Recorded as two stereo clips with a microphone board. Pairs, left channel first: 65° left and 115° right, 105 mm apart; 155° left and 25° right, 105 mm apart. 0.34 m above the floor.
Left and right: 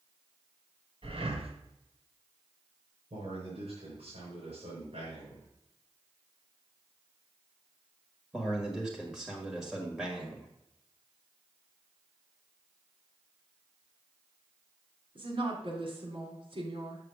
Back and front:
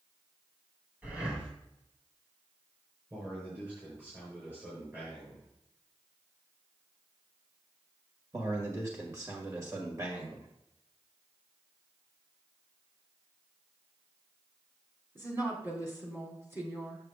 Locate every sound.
1.0 s breathing: 95° right, 3.5 m
3.1 s a man speaking: 95° right, 5 m
8.3 s a man speaking: 35° right, 1.6 m
15.2 s a woman speaking: 90° right, 3 m